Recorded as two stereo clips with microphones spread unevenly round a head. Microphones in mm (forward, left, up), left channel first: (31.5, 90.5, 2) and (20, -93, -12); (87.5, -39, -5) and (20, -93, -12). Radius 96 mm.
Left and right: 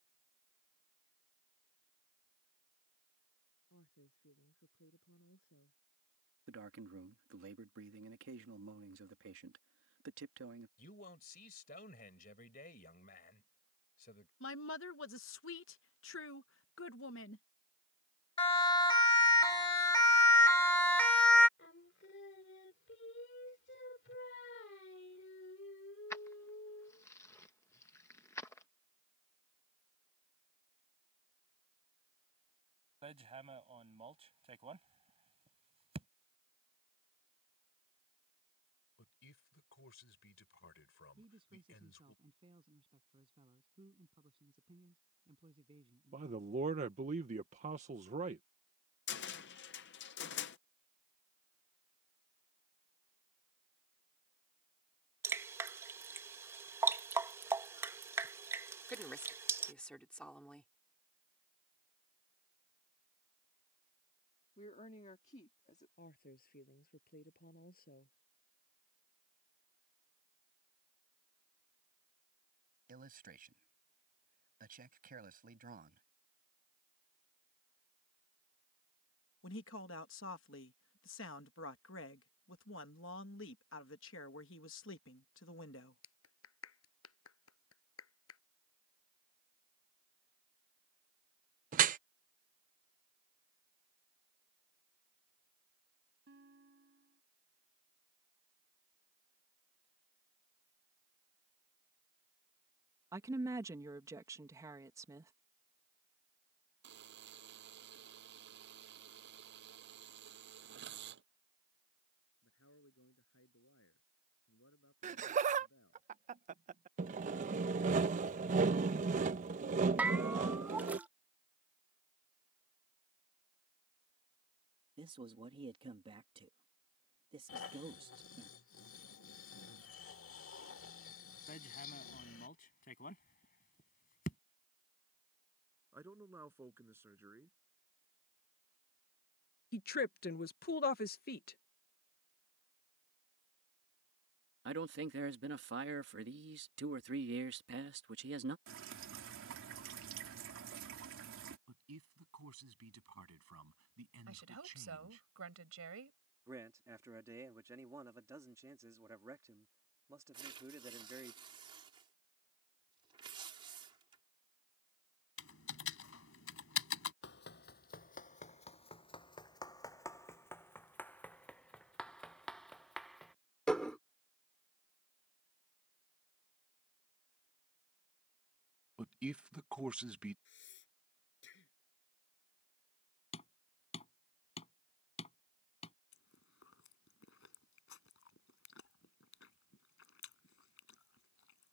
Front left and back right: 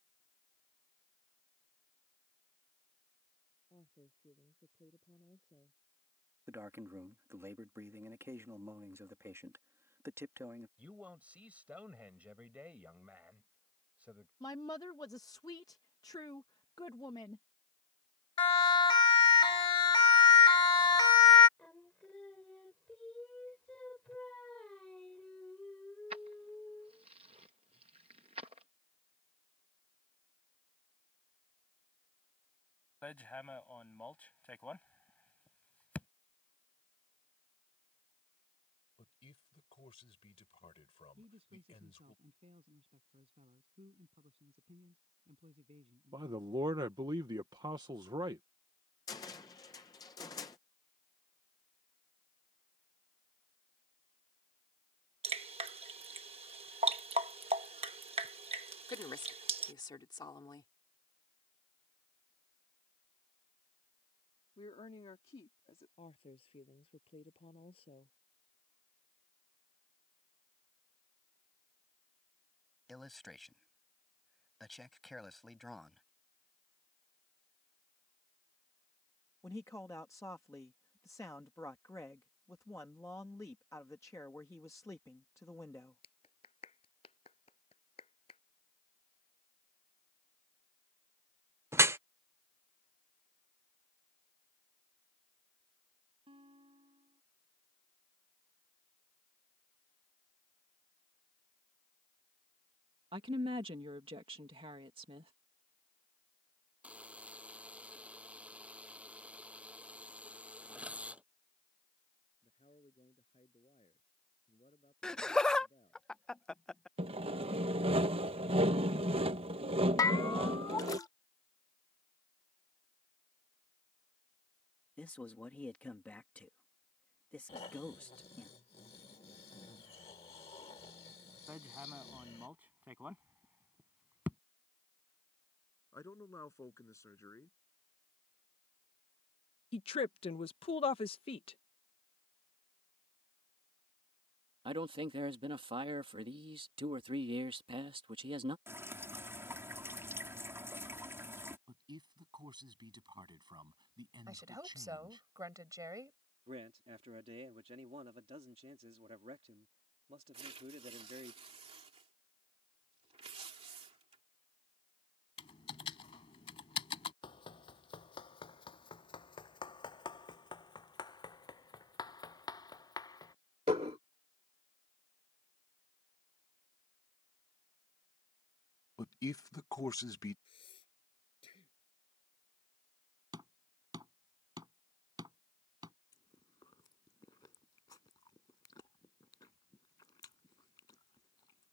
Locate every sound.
3.7 s a woman speaking: 105° left
6.5 s a man speaking: 85° right
10.8 s a man speaking: 135° left
14.4 s a woman speaking: 110° left
18.4 s a siren: 25° left; by 21.5 s straight ahead
21.6 s singing: 120° left
26.1 s keys jangling: 165° left
33.0 s hammering: 35° right
39.0 s a man speaking: 70° left
41.2 s a man speaking: 160° right
46.1 s a man speaking: 135° right
49.1 s a cupboard door: 95° left
55.2 s dripping: 170° right
58.9 s a woman speaking: 5° left
64.6 s a woman speaking: 35° left
66.0 s a woman speaking: 45° left
72.9 s a man speaking: 50° right
79.4 s a man speaking: 115° left
86.0 s a clap: 85° left
91.7 s dripping: 105° right
96.3 s a guitar: 135° right
103.1 s a woman speaking: 165° right
106.8 s a buzzer: 65° right
112.4 s a man speaking: 80° left
115.0 s laughter: 45° right
117.0 s sawing: 150° right
120.0 s a bell: 10° right
125.0 s a man speaking: 35° right
127.5 s snoring: 80° left
131.5 s hammering: 135° left
135.9 s a man speaking: 15° right
139.7 s a woman speaking: 50° left
144.7 s a man speaking: 130° right
148.7 s dripping: 80° right
151.7 s a man speaking: 110° right
154.3 s a woman speaking: 90° right
156.5 s a man speaking: 170° right
160.3 s tearing paper: 160° right
165.4 s typing on a keyboard: 80° left
167.2 s running footsteps: 70° left; by 173.3 s straight ahead
173.7 s dishes clattering: 170° left
179.0 s a man speaking: 10° right
180.4 s breathing: 75° left
183.3 s hammering: 150° left
186.1 s chewing: 100° left